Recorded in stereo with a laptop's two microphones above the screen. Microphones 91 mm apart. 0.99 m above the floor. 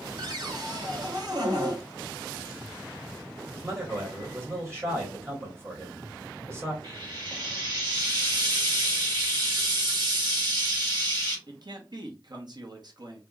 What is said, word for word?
His mother, however, was a little shy of the company for him. Besides, "It can't be," Conseil exclaimed.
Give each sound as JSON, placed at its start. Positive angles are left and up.
{"t": 0.2, "sound": "a cupboard door", "side_deg": -50, "distance_m": 2.0}
{"t": 3.5, "sound": "a man speaking", "side_deg": -30, "distance_m": 2.0}
{"t": 6.8, "sound": "frying", "side_deg": -55, "distance_m": 2.0}
{"t": 11.5, "sound": "a man speaking", "side_deg": -55, "distance_m": 1.0}